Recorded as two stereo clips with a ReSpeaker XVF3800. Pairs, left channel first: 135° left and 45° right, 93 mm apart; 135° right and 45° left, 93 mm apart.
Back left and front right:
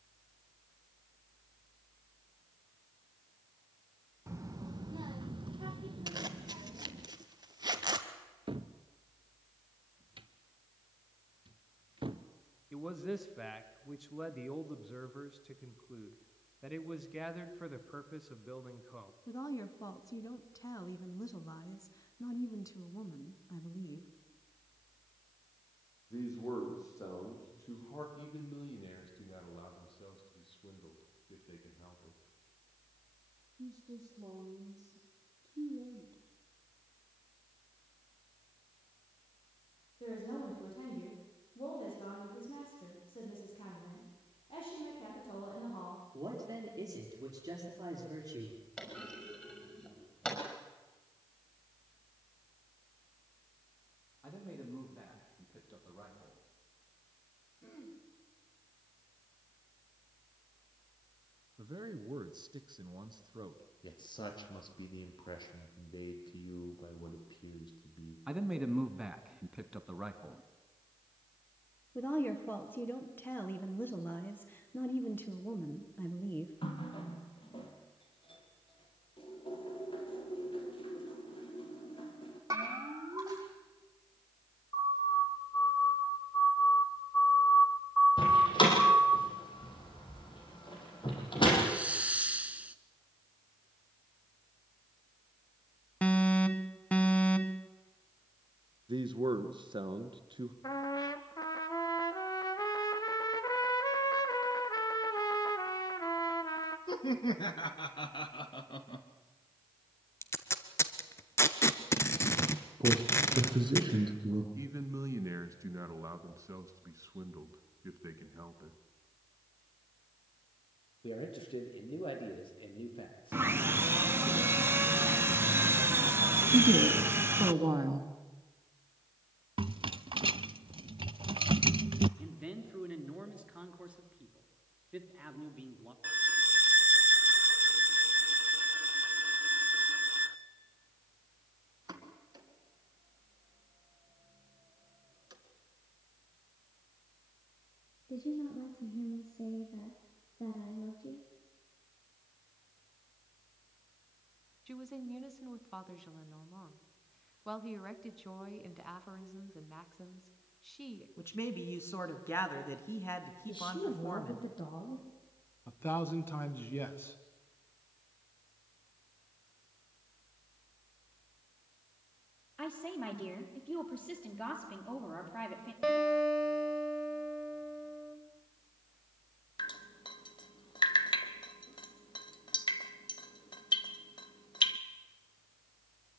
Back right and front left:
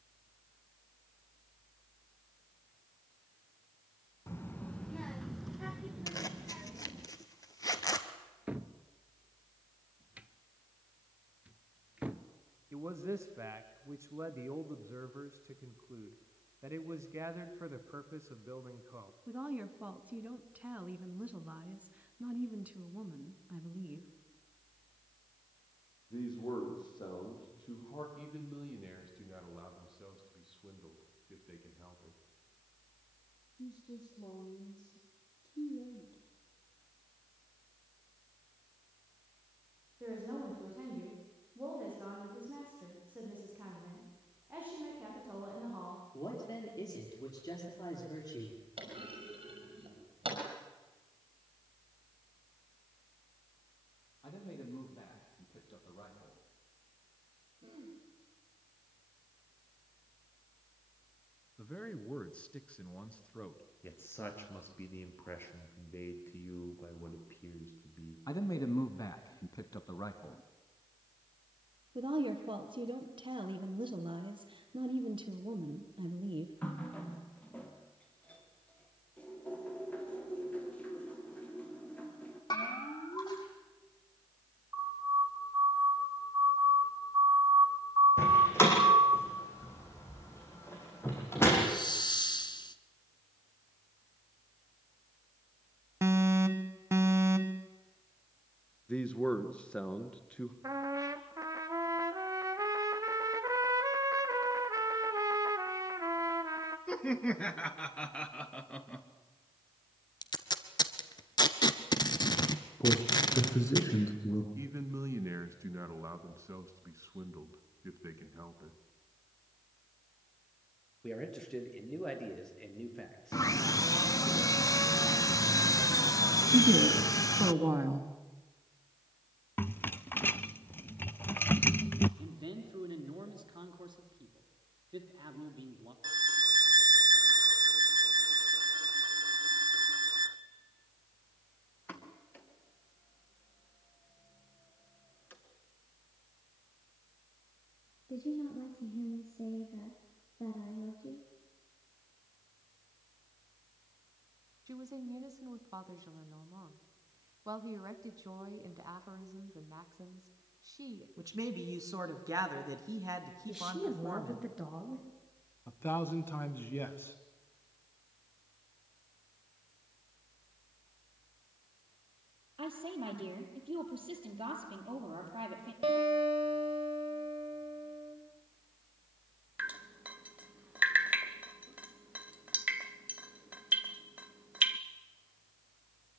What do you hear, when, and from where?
4.3 s a child speaking: 85° right, 0.8 m; by 7.1 s 25° right, 1.9 m
6.1 s a zipper: 85° right, 1.3 m
8.5 s a cupboard door: 30° right, 0.9 m
12.7 s a man speaking: 45° left, 1.2 m
19.3 s a woman speaking: 110° left, 1.8 m
26.1 s a man speaking: 170° right, 7 m
28.1 s a man speaking: 130° left, 5 m
33.6 s a woman speaking: 90° right, 9 m
40.0 s a woman speaking: 115° left, 9.5 m
46.1 s a man speaking: 90° right, 5 m
48.8 s a clunk: 55° left, 6 m
54.2 s a man speaking: 150° right, 6 m
57.6 s throat clearing: 75° left, 7.5 m
61.6 s a man speaking: 60° right, 1.7 m
63.8 s a man speaking: 160° left, 3.5 m
68.3 s a man speaking: 125° right, 1.3 m
72.0 s a woman speaking: 70° left, 3.5 m
76.6 s a running tap: 150° left, 3 m
82.5 s a bell: 100° right, 7.5 m
84.7 s a siren: 105° left, 4.5 m; by 89.2 s 20° left, 2.5 m
88.2 s a door slam: 160° left, 6.5 m
91.6 s a hiss: 120° right, 0.9 m
96.0 s an alarm: 75° left, 1.0 m
98.9 s a man speaking: 60° right, 1.9 m
100.6 s a trumpet: 95° left, 1.1 m
106.9 s laughter: 150° left, 2 m
110.2 s tape being pulled: 170° right, 1.3 m
112.8 s a man speaking: 80° right, 5.5 m
114.5 s a man speaking: straight ahead, 1.9 m
121.0 s a man speaking: 145° left, 4 m
123.3 s sawing: 100° right, 0.6 m
126.5 s a woman speaking: 5° right, 2 m
129.6 s a rattle: 65° right, 0.5 m
132.2 s a man speaking: 30° left, 3 m
136.0 s a violin: 25° left, 0.7 m
141.9 s a pop: 70° right, 2.5 m
148.1 s a woman speaking: straight behind, 2.5 m
154.7 s a woman speaking: 50° left, 1.4 m
161.2 s a man speaking: 85° left, 2 m
163.5 s a woman speaking: 130° left, 3 m
165.7 s a man speaking: 175° left, 1.6 m
172.6 s a woman speaking: 60° left, 5 m
175.8 s a guitar: 45° left, 4 m
179.6 s dripping: 115° left, 1.3 m